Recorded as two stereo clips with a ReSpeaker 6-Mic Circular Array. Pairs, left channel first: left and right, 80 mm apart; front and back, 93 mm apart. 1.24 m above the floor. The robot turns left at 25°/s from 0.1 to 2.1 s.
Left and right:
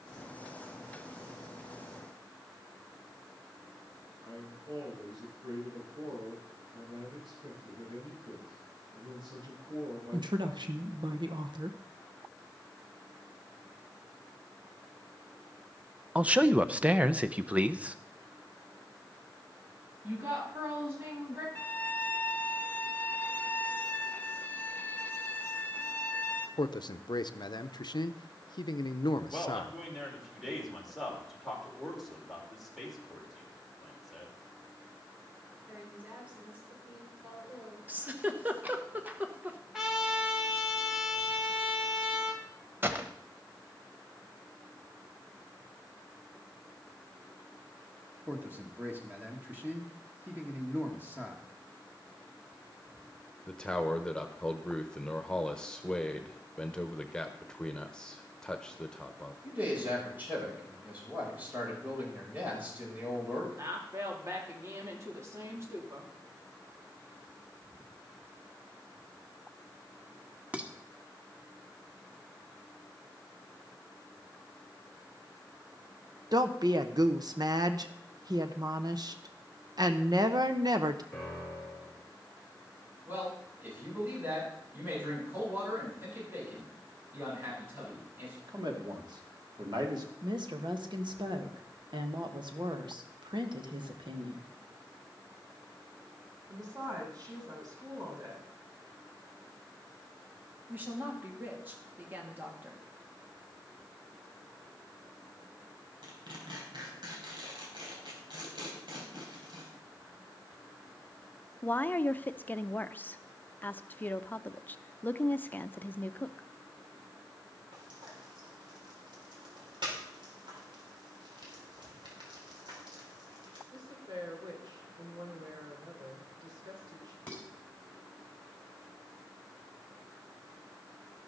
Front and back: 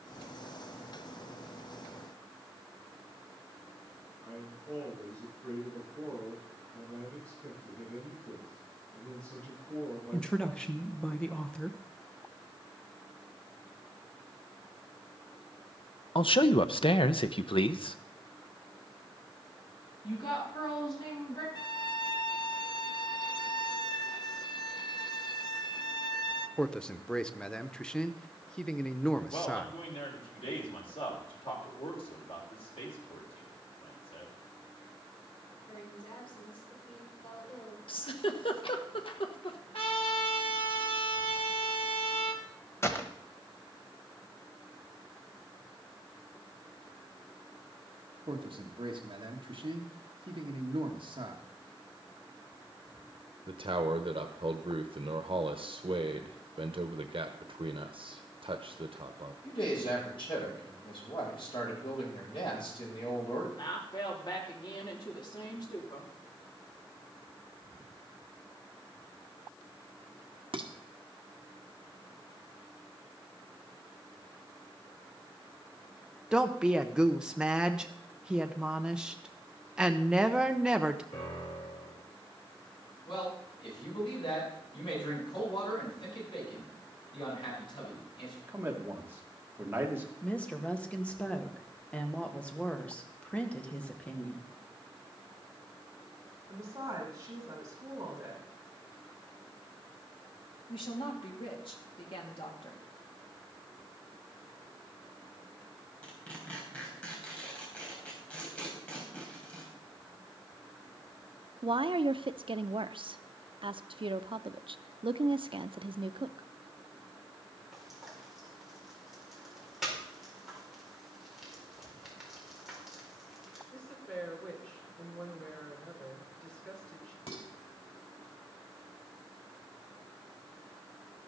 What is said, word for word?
I'm always afraid of a quarrel, and I'm expected at any point. And then such a quarrel like... Introduction by the author. I'll show you upstairs, if you please. You got girls named Brick? Porthos embraced Madame Truchen, heaving an enormous well, sigh. Well, I'm going there in a few days myself to talk to Urso about this spaceport deal, Frank said. But in his absence, the fiend far rogues. Porthos embraced Madame Truchen, heaving an enormous sigh. The tower that upheld Ruth and Norhalis swayed, bent over the gap between us, touched the top up. A few days after Chivik and his wife started building their nest in the old orchard, I fell back again into the same stupor. Don't be a goose, Madge, he admonished, and never, never... T well, if you believe that, you may drink cold water and pimped bacon, the unhappy Tubby answered. Come at once, for night is... Mister Ruskin spoke, and what was worse, printed his opinion. And besides, she is out of school all day. We shall not be rich, began the doctor. Why are your fits getting worse? Asked Fyodor Pavlovich, looking askance at his new cook. This affair which, in one way or another, disgusted you.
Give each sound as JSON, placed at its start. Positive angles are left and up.
{"t": 4.2, "sound": "a man speaking", "azimuth_deg": -75, "distance_m": 9.5}
{"t": 10.1, "sound": "a man speaking", "azimuth_deg": -80, "distance_m": 0.8}
{"t": 16.1, "sound": "a man speaking", "azimuth_deg": -15, "distance_m": 0.7}
{"t": 20.0, "sound": "a woman speaking", "azimuth_deg": -35, "distance_m": 8.5}
{"t": 21.6, "sound": "a violin", "azimuth_deg": 30, "distance_m": 0.7}
{"t": 26.6, "sound": "a man speaking", "azimuth_deg": 80, "distance_m": 0.7}
{"t": 29.3, "sound": "a man speaking", "azimuth_deg": 0, "distance_m": 4.5}
{"t": 35.7, "sound": "a woman speaking", "azimuth_deg": -20, "distance_m": 7.5}
{"t": 37.9, "sound": "a giggle", "azimuth_deg": -20, "distance_m": 1.1}
{"t": 39.7, "sound": "a trumpet", "azimuth_deg": -10, "distance_m": 6.5}
{"t": 42.8, "sound": "a gunshot", "azimuth_deg": -45, "distance_m": 1.3}
{"t": 48.3, "sound": "a man speaking", "azimuth_deg": -155, "distance_m": 1.4}
{"t": 53.5, "sound": "a man speaking", "azimuth_deg": 170, "distance_m": 1.0}
{"t": 59.4, "sound": "a man speaking", "azimuth_deg": -25, "distance_m": 7.0}
{"t": 63.5, "sound": "a woman speaking", "azimuth_deg": -40, "distance_m": 3.0}
{"t": 70.5, "sound": "dishes clattering", "azimuth_deg": -160, "distance_m": 1.2}
{"t": 76.3, "sound": "a woman speaking", "azimuth_deg": -100, "distance_m": 0.8}
{"t": 81.1, "sound": "a piano", "azimuth_deg": 5, "distance_m": 5.0}
{"t": 83.1, "sound": "a man speaking", "azimuth_deg": -30, "distance_m": 9.0}
{"t": 88.5, "sound": "a man speaking", "azimuth_deg": -115, "distance_m": 2.5}
{"t": 90.2, "sound": "a woman speaking", "azimuth_deg": -75, "distance_m": 1.6}
{"t": 96.5, "sound": "a woman speaking", "azimuth_deg": -125, "distance_m": 7.0}
{"t": 100.7, "sound": "a woman speaking", "azimuth_deg": -25, "distance_m": 2.5}
{"t": 106.0, "sound": "tearing paper", "azimuth_deg": -75, "distance_m": 4.0}
{"t": 111.6, "sound": "a woman speaking", "azimuth_deg": 155, "distance_m": 0.5}
{"t": 117.7, "sound": "frying", "azimuth_deg": -95, "distance_m": 4.0}
{"t": 123.7, "sound": "a woman speaking", "azimuth_deg": -80, "distance_m": 4.0}
{"t": 127.3, "sound": "dishes clattering", "azimuth_deg": 20, "distance_m": 4.0}